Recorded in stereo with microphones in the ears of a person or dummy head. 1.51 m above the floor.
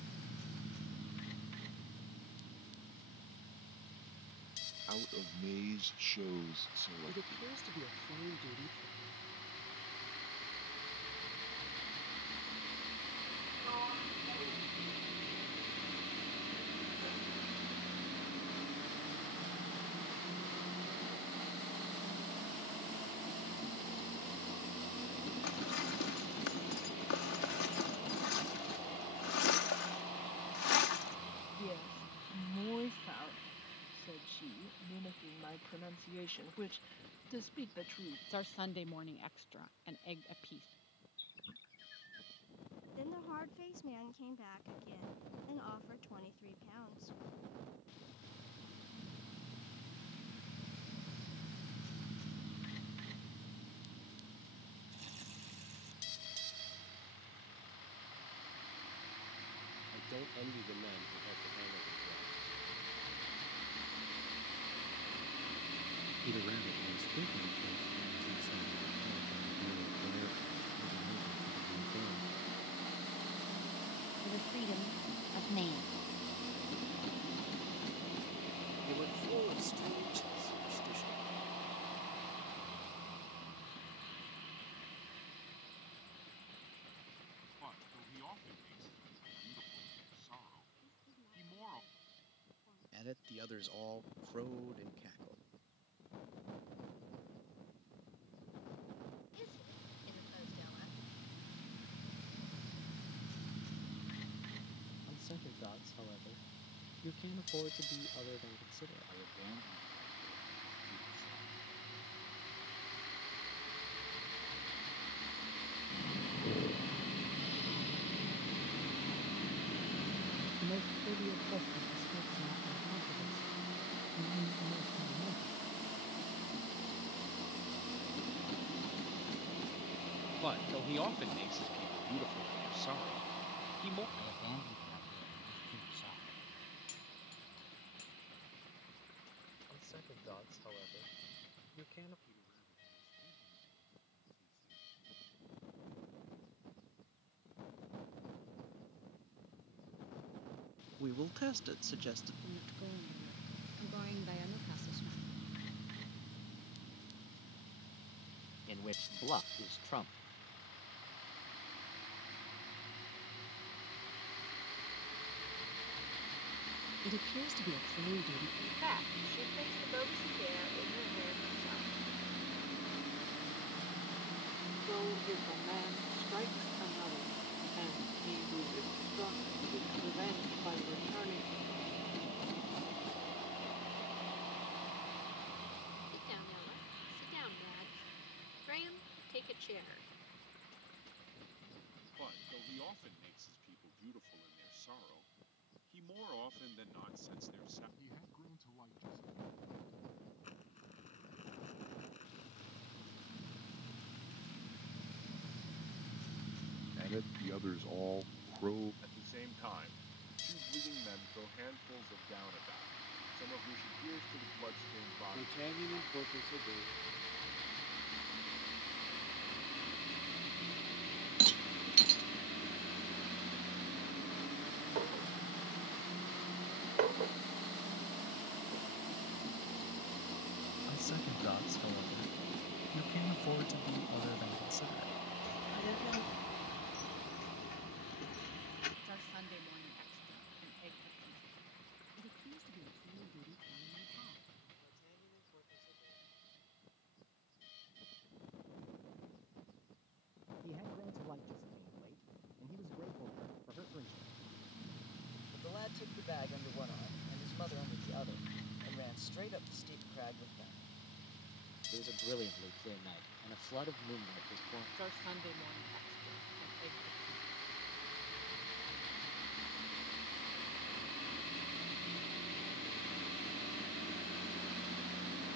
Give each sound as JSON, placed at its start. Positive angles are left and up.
{"t": 4.9, "sound": "a man speaking", "side_deg": -80}
{"t": 7.1, "sound": "a woman speaking", "side_deg": -35}
{"t": 13.6, "sound": "a sliding door", "side_deg": -35}
{"t": 25.4, "sound": "dishes clattering", "side_deg": 65}
{"t": 31.6, "sound": "a woman speaking", "side_deg": 5}
{"t": 38.3, "sound": "a woman speaking", "side_deg": 30}
{"t": 41.2, "sound": "a bird", "side_deg": 20}
{"t": 43.0, "sound": "a woman speaking", "side_deg": 75}
{"t": 54.9, "sound": "tearing paper", "side_deg": -40}
{"t": 59.9, "sound": "a man speaking", "side_deg": -50}
{"t": 66.2, "sound": "a man speaking", "side_deg": -45}
{"t": 74.2, "sound": "a woman speaking", "side_deg": 35}
{"t": 78.9, "sound": "a man speaking", "side_deg": -80}
{"t": 87.6, "sound": "a man speaking", "side_deg": -5}
{"t": 90.8, "sound": "a woman speaking", "side_deg": 30}
{"t": 92.9, "sound": "a man speaking", "side_deg": -30}
{"t": 99.3, "sound": "a woman speaking", "side_deg": 75}
{"t": 105.1, "sound": "a man speaking", "side_deg": 30}
{"t": 109.1, "sound": "a man speaking", "side_deg": -25}
{"t": 115.9, "sound": "breathing", "side_deg": 30}
{"t": 120.6, "sound": "a man speaking", "side_deg": -20}
{"t": 130.4, "sound": "a man speaking", "side_deg": 5}
{"t": 134.2, "sound": "a man speaking", "side_deg": 25}
{"t": 136.9, "sound": "cutlery clinking", "side_deg": 30}
{"t": 139.7, "sound": "a man speaking", "side_deg": 15}
{"t": 142.3, "sound": "a man speaking", "side_deg": 60}
{"t": 151.0, "sound": "a woman speaking", "side_deg": -85}
{"t": 152.4, "sound": "a woman speaking", "side_deg": -55}
{"t": 158.7, "sound": "a man speaking", "side_deg": 30}
{"t": 167.0, "sound": "a woman speaking", "side_deg": -20}
{"t": 168.6, "sound": "a woman speaking", "side_deg": -15}
{"t": 174.9, "sound": "a woman speaking", "side_deg": -10}
{"t": 186.1, "sound": "a woman speaking", "side_deg": 85}
{"t": 192.2, "sound": "a man speaking", "side_deg": -75}
{"t": 198.0, "sound": "a man speaking", "side_deg": 20}
{"t": 200.4, "sound": "crumpling", "side_deg": 35}
{"t": 207.0, "sound": "a man speaking", "side_deg": -10}
{"t": 209.0, "sound": "a man speaking", "side_deg": -15}
{"t": 215.3, "sound": "a man speaking", "side_deg": 10}
{"t": 221.4, "sound": "a rattle", "side_deg": -35}
{"t": 224.9, "sound": "a clink", "side_deg": -50}
{"t": 230.9, "sound": "a man speaking", "side_deg": 65}
{"t": 235.4, "sound": "a child speaking", "side_deg": 50}
{"t": 239.1, "sound": "a woman speaking", "side_deg": -50}
{"t": 242.2, "sound": "a woman speaking", "side_deg": -45}
{"t": 244.8, "sound": "a man speaking", "side_deg": 75}
{"t": 250.6, "sound": "a man speaking", "side_deg": -20}
{"t": 255.5, "sound": "a man speaking", "side_deg": 30}
{"t": 261.9, "sound": "a man speaking", "side_deg": 25}
{"t": 265.0, "sound": "a woman speaking", "side_deg": -30}